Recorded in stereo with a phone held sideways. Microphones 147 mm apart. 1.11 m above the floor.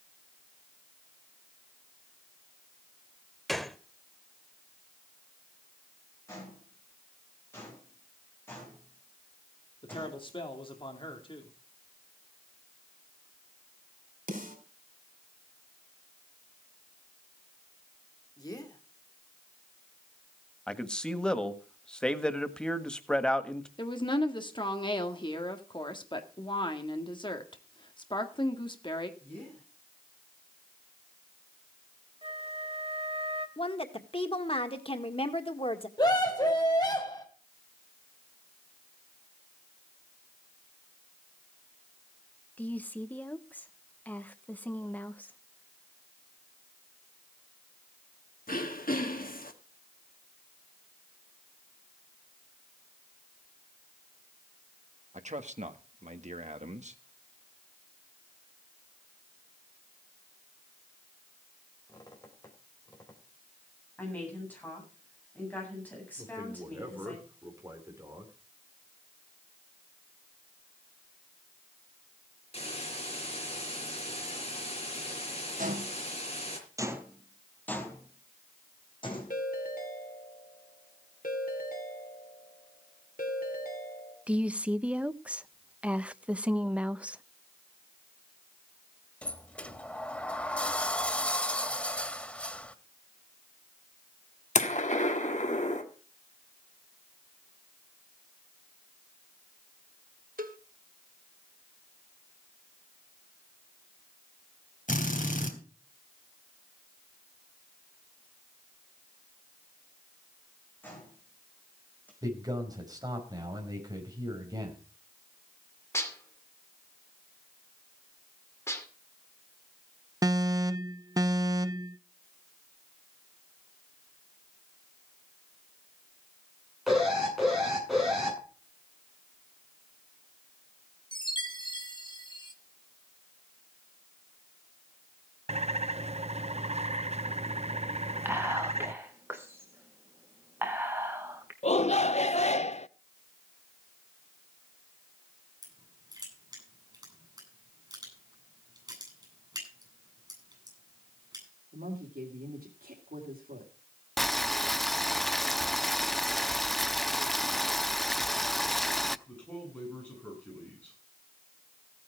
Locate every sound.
3.5 s a gunshot: centre (ahead or behind), 1.0 m
6.3 s footsteps: 20° left (ahead or behind), 8.5 m; by 10.2 s 10° left (ahead or behind), 6 m
9.8 s a man speaking: 35° left (ahead or behind), 2.5 m
14.3 s a snare drum: 65° right (ahead or behind), 5 m
18.4 s a man speaking: 25° left (ahead or behind), 3 m
20.7 s a man speaking: 5° left (ahead or behind), 1.5 m
23.8 s a woman speaking: 35° left (ahead or behind), 2 m
29.2 s a man speaking: 10° left (ahead or behind), 9 m
32.2 s a flute: 40° right (ahead or behind), 1.7 m
33.6 s a woman speaking: 40° left (ahead or behind), 1.7 m
36.0 s a scream: 30° left (ahead or behind), 5.5 m
42.6 s a woman speaking: 10° left (ahead or behind), 1.2 m
48.5 s throat clearing: 75° left (ahead or behind), 2 m
55.1 s a man speaking: 50° right (ahead or behind), 1.5 m
61.9 s a squeak: 25° left (ahead or behind), 4 m
64.0 s a woman speaking: 10° left (ahead or behind), 8.5 m
66.2 s a man speaking: 20° right (ahead or behind), 4.5 m
72.5 s a hiss: 45° left (ahead or behind), 5 m
75.6 s footsteps: 60° right (ahead or behind), 2.5 m; by 79.3 s 35° left (ahead or behind), 4 m
79.3 s a ringtone: 80° left, 3 m
84.3 s a woman speaking: 10° right (ahead or behind), 0.8 m
89.2 s a sliding door: 10° left (ahead or behind), 1.5 m
94.5 s a gunshot: 55° left (ahead or behind), 1.8 m
100.4 s a cowbell: 70° right (ahead or behind), 1.3 m
104.9 s a drill: 65° left (ahead or behind), 3.5 m
110.8 s footsteps: 15° left (ahead or behind), 6 m; by 112.1 s 10° left (ahead or behind), 5 m
112.2 s a man speaking: 25° right (ahead or behind), 5 m
115.9 s dishes clattering: 20° left (ahead or behind), 2.5 m
120.2 s an alarm: 25° right (ahead or behind), 0.6 m
126.9 s an alarm: centre (ahead or behind), 9 m
131.1 s a chime: 30° left (ahead or behind), 1.8 m
135.5 s a bird: 45° right (ahead or behind), 0.5 m
138.2 s whispering: 15° right (ahead or behind), 1.1 m
141.6 s a shout: 50° left (ahead or behind), 0.6 m
145.6 s crushing: 25° right (ahead or behind), 10 m
151.7 s a woman speaking: 80° right, 3 m
154.2 s boiling: centre (ahead or behind), 0.6 m
159.3 s a man speaking: 10° left (ahead or behind), 9.5 m